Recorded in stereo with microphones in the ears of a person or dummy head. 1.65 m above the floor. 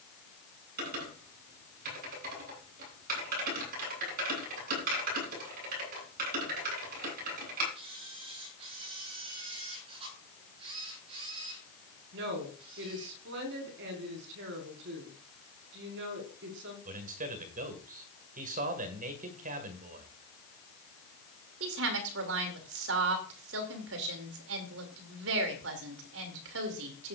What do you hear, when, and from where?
0.8 s typing on a keyboard: 50° right (ahead or behind), 8.5 m
7.8 s a camera shutter: 30° right (ahead or behind), 8.5 m
12.1 s a woman speaking: 65° right (ahead or behind), 5 m
16.9 s a man speaking: 45° right (ahead or behind), 1.9 m
21.6 s a woman speaking: 75° right (ahead or behind), 2.5 m